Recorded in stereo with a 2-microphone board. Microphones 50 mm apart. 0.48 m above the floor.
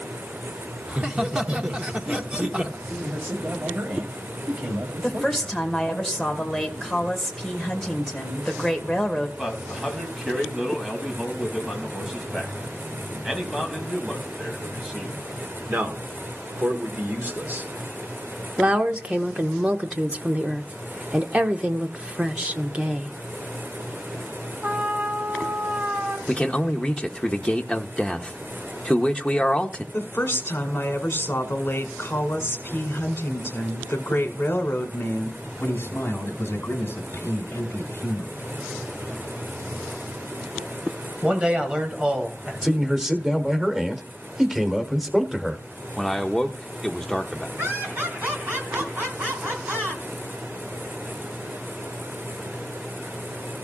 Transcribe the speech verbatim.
The first time I ever saw the late Collis P. Huntington, the great railroad. But the hunter carried little Elby home with him on the horse's back, and he found a new one there to receive. No, for it would be useless. Flowers came up in multitudes from the earth, and everything looked fresh and gay. We can only reach it through the gate of death, to which we are all to. The first time I ever saw the late Collis P. Huntington, the great railroad man. When he smiled, it was a grimace of pain and good humor. One day I learned all. Seeing her sit down by her aunt, he came up and spoke to her. When I awoke, it was dark about it.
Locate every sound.
0.9 s laughter: 25° right (ahead or behind), 1.1 m
2.9 s a man speaking: 50° right (ahead or behind), 1.9 m
5.0 s a woman speaking: 5° left (ahead or behind), 2 m
9.4 s a man speaking: 10° right (ahead or behind), 3 m
15.7 s a man speaking: 40° right (ahead or behind), 1.6 m
18.6 s a woman speaking: 25° right (ahead or behind), 0.8 m
24.6 s a trumpet: 35° right (ahead or behind), 3 m
26.3 s a man speaking: 20° left (ahead or behind), 0.8 m
29.9 s a woman speaking: 50° left (ahead or behind), 1.8 m
35.6 s a man speaking: 50° left (ahead or behind), 2 m
41.2 s a man speaking: 20° right (ahead or behind), 2 m
42.6 s a man speaking: 15° right (ahead or behind), 1.4 m
46.0 s a man speaking: 15° left (ahead or behind), 0.7 m
47.6 s laughter: 45° right (ahead or behind), 5 m